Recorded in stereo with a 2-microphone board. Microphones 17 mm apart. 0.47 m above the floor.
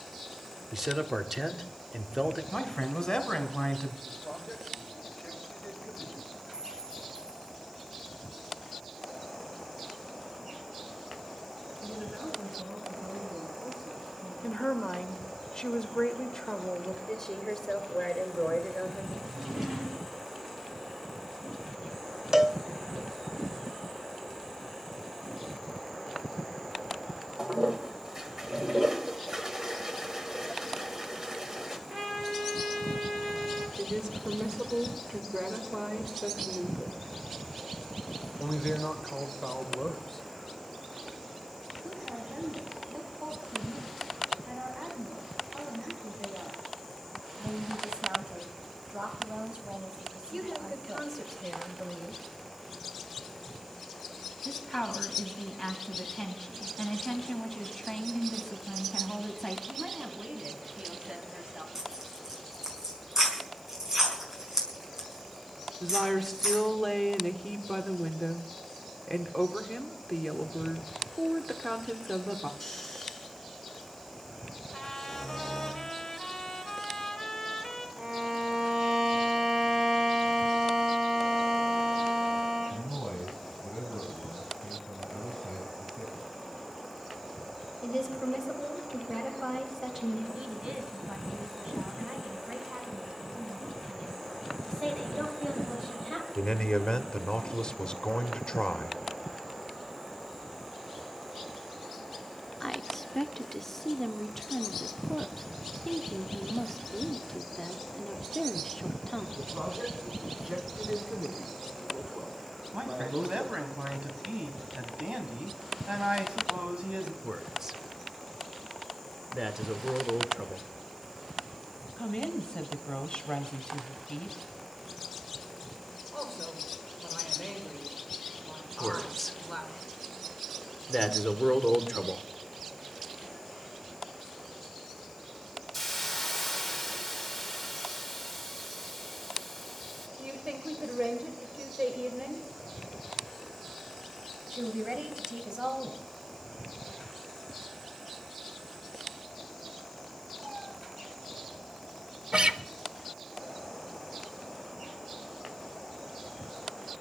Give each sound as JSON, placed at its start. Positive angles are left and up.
{"t": 0.7, "sound": "a man speaking", "side_deg": -15, "distance_m": 1.2}
{"t": 2.5, "sound": "a man speaking", "side_deg": 40, "distance_m": 2.0}
{"t": 4.0, "sound": "a man speaking", "side_deg": 15, "distance_m": 7.0}
{"t": 6.5, "sound": "a clink", "side_deg": -45, "distance_m": 8.0}
{"t": 11.8, "sound": "a woman speaking", "side_deg": -20, "distance_m": 5.5}
{"t": 14.4, "sound": "a woman speaking", "side_deg": 35, "distance_m": 1.6}
{"t": 17.1, "sound": "a woman speaking", "side_deg": 25, "distance_m": 2.0}
{"t": 19.2, "sound": "a drawer", "side_deg": -30, "distance_m": 6.0}
{"t": 22.3, "sound": "a cowbell", "side_deg": -30, "distance_m": 0.8}
{"t": 27.4, "sound": "a toilet flushing", "side_deg": -35, "distance_m": 1.4}
{"t": 31.9, "sound": "a trumpet", "side_deg": -65, "distance_m": 9.5}
{"t": 33.8, "sound": "a woman speaking", "side_deg": -40, "distance_m": 1.8}
{"t": 38.4, "sound": "a man speaking", "side_deg": 15, "distance_m": 1.3}
{"t": 41.8, "sound": "a woman speaking", "side_deg": -75, "distance_m": 3.5}
{"t": 47.4, "sound": "a woman speaking", "side_deg": -70, "distance_m": 3.0}
{"t": 50.3, "sound": "a woman speaking", "side_deg": -15, "distance_m": 2.5}
{"t": 54.5, "sound": "a woman speaking", "side_deg": 5, "distance_m": 3.5}
{"t": 59.7, "sound": "a woman speaking", "side_deg": -75, "distance_m": 3.5}
{"t": 61.8, "sound": "tearing paper", "side_deg": -25, "distance_m": 5.0}
{"t": 65.8, "sound": "a woman speaking", "side_deg": 5, "distance_m": 1.4}
{"t": 72.6, "sound": "snoring", "side_deg": 5, "distance_m": 5.0}
{"t": 74.7, "sound": "a trumpet", "side_deg": 25, "distance_m": 2.5}
{"t": 78.0, "sound": "a violin", "side_deg": -50, "distance_m": 2.5}
{"t": 82.7, "sound": "a man speaking", "side_deg": 35, "distance_m": 3.0}
{"t": 87.8, "sound": "a woman speaking", "side_deg": -20, "distance_m": 3.0}
{"t": 90.2, "sound": "a woman speaking", "side_deg": -60, "distance_m": 5.0}
{"t": 94.6, "sound": "a woman speaking", "side_deg": -15, "distance_m": 3.0}
{"t": 96.3, "sound": "a man speaking", "side_deg": 55, "distance_m": 1.5}
{"t": 102.6, "sound": "a woman speaking", "side_deg": 20, "distance_m": 0.8}
{"t": 109.4, "sound": "a man speaking", "side_deg": -40, "distance_m": 4.0}
{"t": 112.7, "sound": "a man speaking", "side_deg": -70, "distance_m": 3.0}
{"t": 117.2, "sound": "a man speaking", "side_deg": -25, "distance_m": 1.3}
{"t": 122.0, "sound": "a woman speaking", "side_deg": 55, "distance_m": 2.0}
{"t": 126.1, "sound": "a woman speaking", "side_deg": -5, "distance_m": 5.5}
{"t": 128.8, "sound": "a man speaking", "side_deg": 5, "distance_m": 1.2}
{"t": 135.7, "sound": "a hiss", "side_deg": 5, "distance_m": 1.6}
{"t": 140.2, "sound": "a woman speaking", "side_deg": -60, "distance_m": 1.7}
{"t": 144.5, "sound": "a woman speaking", "side_deg": -45, "distance_m": 2.5}
{"t": 150.4, "sound": "a cat meowing", "side_deg": -50, "distance_m": 6.0}
{"t": 152.3, "sound": "a guitar", "side_deg": -55, "distance_m": 0.7}